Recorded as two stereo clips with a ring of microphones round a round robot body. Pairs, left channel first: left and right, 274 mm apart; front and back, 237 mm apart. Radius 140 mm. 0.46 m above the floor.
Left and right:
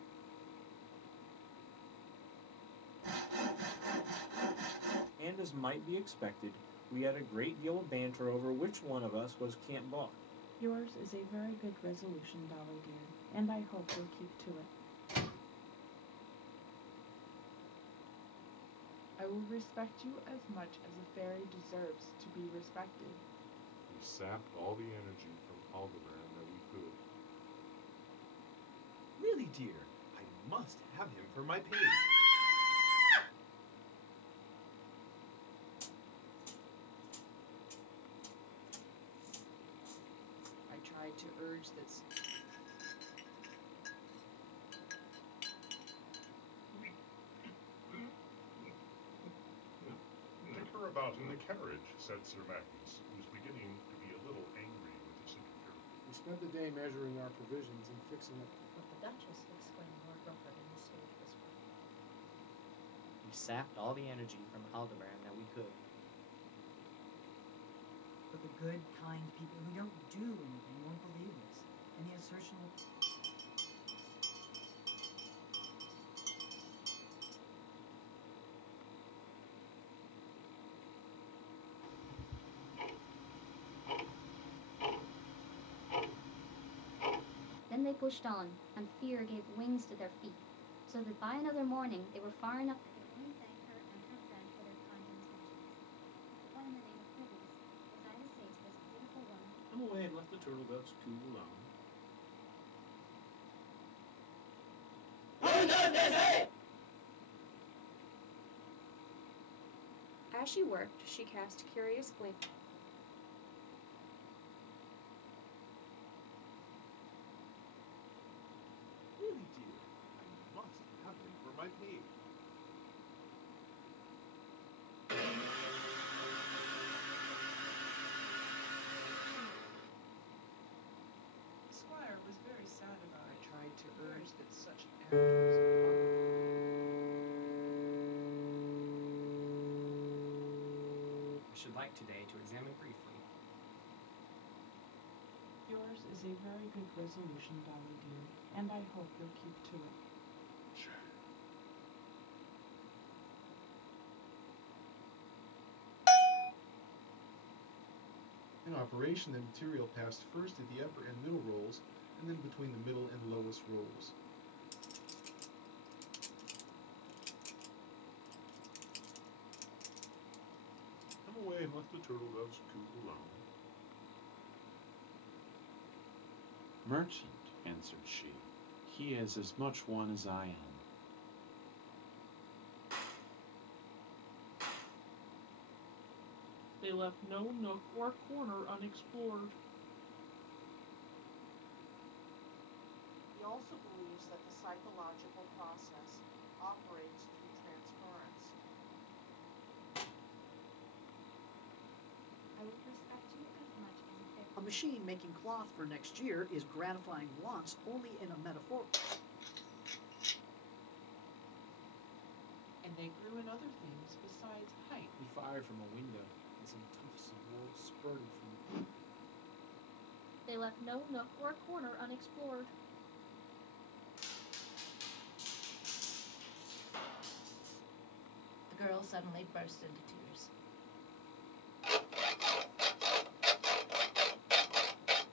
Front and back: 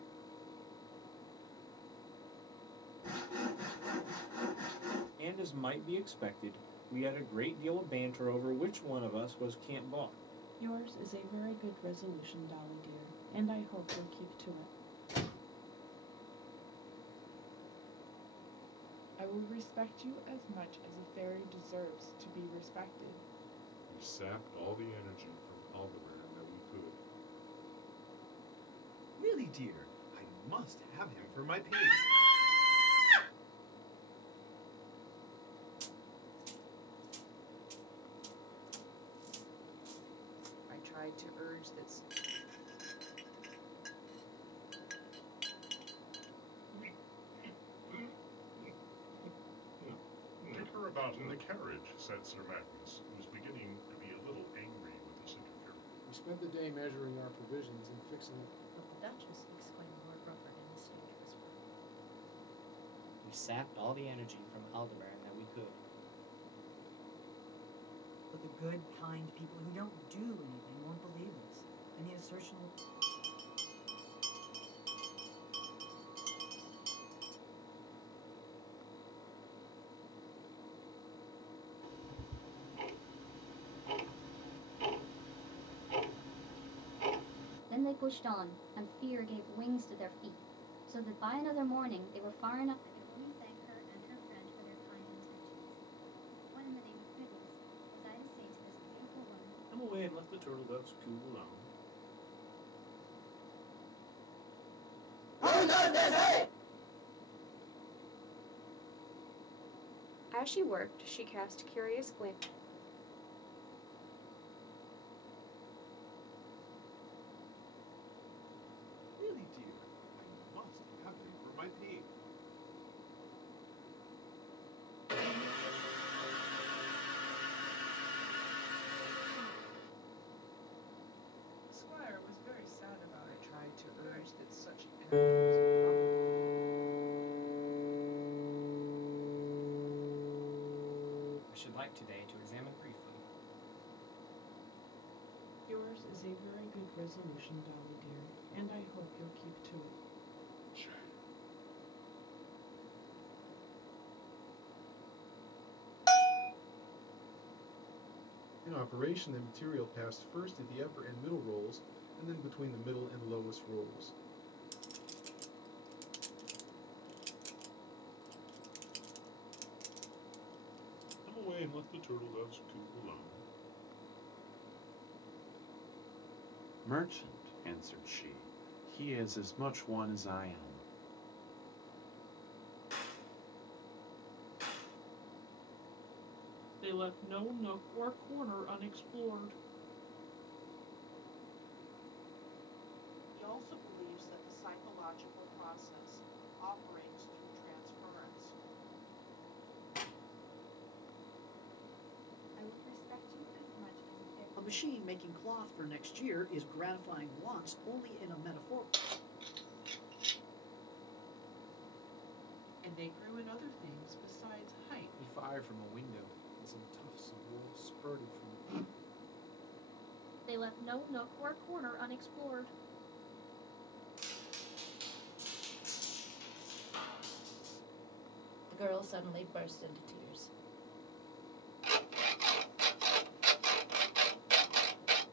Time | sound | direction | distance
3.0 | sawing | 85° right | 0.9 m
5.2 | a man speaking | 145° right | 0.7 m
10.6 | a woman speaking | 160° left | 0.8 m
13.9 | a microwave | 70° right | 1.4 m
19.2 | a woman speaking | 170° left | 0.8 m
23.9 | a man speaking | 10° right | 1.3 m
29.2 | a man speaking | 145° right | 1.1 m
31.7 | a scream | 160° right | 1.2 m
35.8 | a dropped coin | 170° left | 1.0 m
40.7 | a woman speaking | 120° right | 0.8 m
42.1 | a clink | 95° left | 0.7 m
46.7 | a squeak | 120° left | 0.9 m
50.5 | a man speaking | 170° left | 1.4 m
56.1 | a man speaking | 25° right | 0.8 m
58.7 | a woman speaking | 160° left | 1.7 m
63.2 | a man speaking | 175° left | 0.8 m
68.3 | a man speaking | 125° left | 1.6 m
72.8 | a bell | 160° right | 0.8 m
81.8 | ticking | 155° left | 1.4 m
87.7 | a woman speaking | straight behind | 1.0 m
92.8 | a woman speaking | straight behind | 1.6 m
99.7 | a man speaking | 125° left | 1.4 m
105.4 | a shout | 60° left | 0.8 m
110.3 | a woman speaking | 85° left | 0.9 m
112.4 | a snare drum | 85° right | 1.4 m
119.2 | a man speaking | 155° left | 1.3 m
125.1 | a blender | 60° right | 1.5 m
131.7 | a woman speaking | 85° right | 1.5 m
133.3 | a woman speaking | 110° right | 1.3 m
135.1 | a piano | 60° left | 0.6 m
141.5 | a man speaking | 55° right | 1.6 m
145.7 | a woman speaking | 25° right | 1.7 m
150.7 | whispering | 150° left | 1.3 m
156.1 | a bell | 75° left | 0.5 m
158.7 | a man speaking | 75° right | 1.5 m
164.7 | a clink | 150° left | 0.7 m
171.3 | a man speaking | 25° left | 0.9 m
176.8 | a man speaking | 60° right | 0.7 m
182.9 | a gunshot | 50° right | 1.5 m
186.8 | a woman speaking | 145° right | 0.7 m
193.3 | a woman speaking | 20° right | 1.4 m
199.9 | knocking | 30° left | 0.6 m
202.6 | a woman speaking | 85° right | 1.8 m
204.6 | a man speaking | straight ahead | 0.8 m
208.9 | keys jangling | 150° left | 0.6 m
212.8 | a woman speaking | 160° left | 1.8 m
215.2 | a man speaking | 80° right | 0.8 m
218.7 | a whoosh | 105° left | 1.3 m
220.5 | a woman speaking | 140° right | 0.7 m
224.2 | footsteps | 125° left | 1.3 m
228.7 | a woman speaking | 120° left | 1.5 m
231.8 | an alarm clock | straight behind | 1.2 m